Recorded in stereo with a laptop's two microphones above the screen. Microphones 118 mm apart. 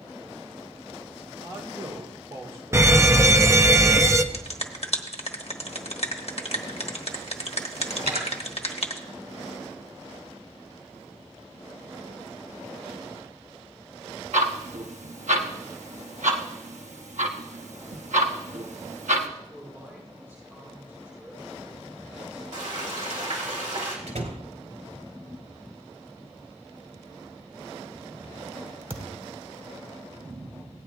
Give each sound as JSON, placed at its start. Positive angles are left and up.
{"t": 1.4, "sound": "a man speaking", "side_deg": -50, "distance_m": 2.5}
{"t": 2.7, "sound": "an alarm", "side_deg": -25, "distance_m": 0.5}
{"t": 4.3, "sound": "a finger snap", "side_deg": 60, "distance_m": 1.1}
{"t": 8.0, "sound": "cutlery clinking", "side_deg": -75, "distance_m": 3.0}
{"t": 14.3, "sound": "ticking", "side_deg": -85, "distance_m": 1.0}
{"t": 19.5, "sound": "a man speaking", "side_deg": -25, "distance_m": 7.5}
{"t": 22.5, "sound": "frying", "side_deg": -75, "distance_m": 3.0}
{"t": 24.1, "sound": "a door slam", "side_deg": -70, "distance_m": 2.5}
{"t": 28.9, "sound": "a thud", "side_deg": -45, "distance_m": 1.1}